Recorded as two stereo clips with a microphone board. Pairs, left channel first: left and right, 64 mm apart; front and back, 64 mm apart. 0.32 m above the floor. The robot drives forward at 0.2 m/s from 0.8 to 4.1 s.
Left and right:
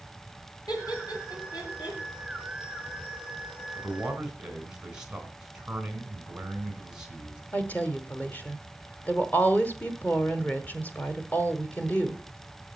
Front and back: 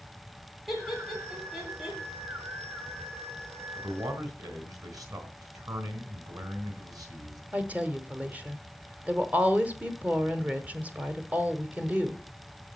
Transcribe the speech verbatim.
At the water's edge, they stopped, turning and glaring into the sea. I tell you, Felicia, there will always be poor and rich in spite of all we can do.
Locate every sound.
0.7 s laughter: 90° left, 8 m; by 2.0 s 95° left, 8 m
3.8 s a man speaking: 165° right, 3 m
7.5 s a woman speaking: 130° left, 1.2 m